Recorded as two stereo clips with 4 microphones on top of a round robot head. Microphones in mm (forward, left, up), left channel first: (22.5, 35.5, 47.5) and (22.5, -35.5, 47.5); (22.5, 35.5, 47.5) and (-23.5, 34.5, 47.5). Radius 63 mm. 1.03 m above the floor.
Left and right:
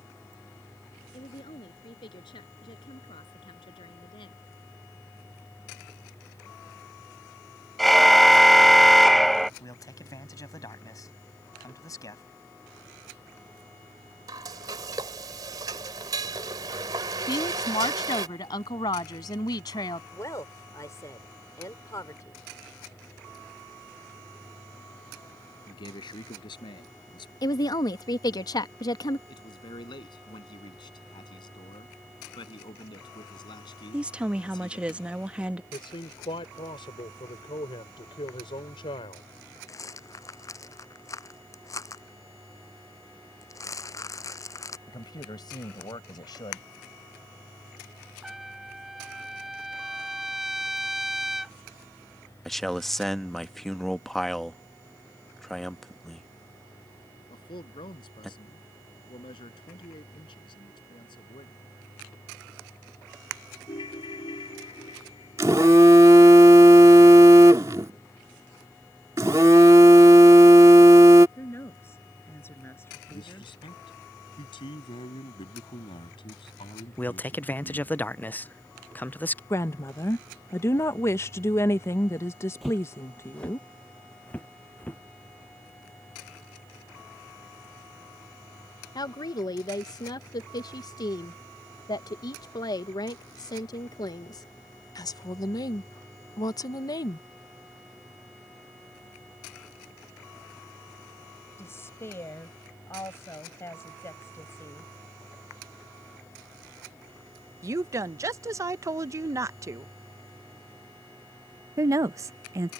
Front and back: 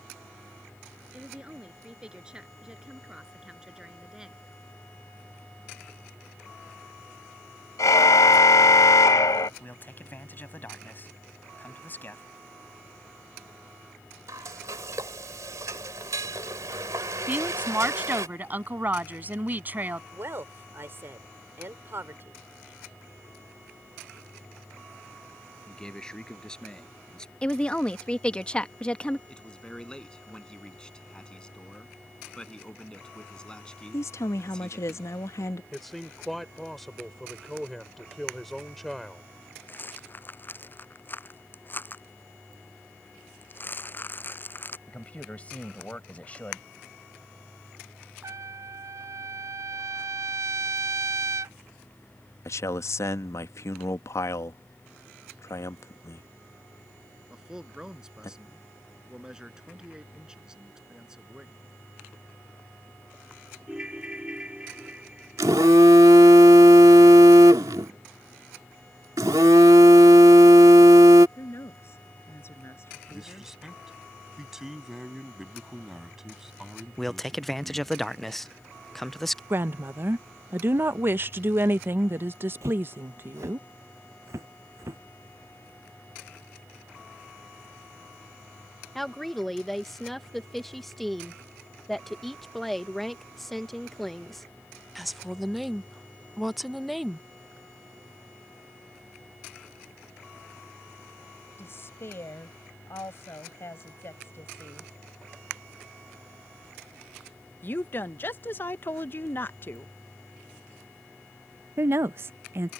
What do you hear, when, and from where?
1.1 s a woman speaking: 115° left; by 4.4 s 105° left
7.8 s a car horn: straight ahead
9.6 s a man speaking: 50° left
14.3 s frying: 140° right
17.3 s a woman speaking: 130° left
20.1 s a woman speaking: 145° left
25.7 s a man speaking: 75° left
27.4 s a woman speaking: 70° left
29.3 s a man speaking: 75° left
33.9 s a woman speaking: 15° right
35.7 s a man speaking: 90° left
39.7 s a rattle: 45° left
44.9 s a man speaking: 60° left
48.2 s a trumpet: 175° right
52.5 s a man speaking: 5° left
57.3 s a man speaking: 105° left
63.7 s a ringtone: 110° left
65.4 s a phone buzzing: 150° right
71.4 s a woman speaking: 35° left
73.1 s a man speaking: 100° left
77.0 s a man speaking: 80° left
79.5 s a woman speaking: 145° left
82.6 s footsteps: straight behind; by 85.0 s 165° left
89.0 s a woman speaking: 85° left
95.0 s a woman speaking: 90° left
101.6 s a woman speaking: 35° left
107.6 s a woman speaking: 45° right
111.8 s a woman speaking: 140° right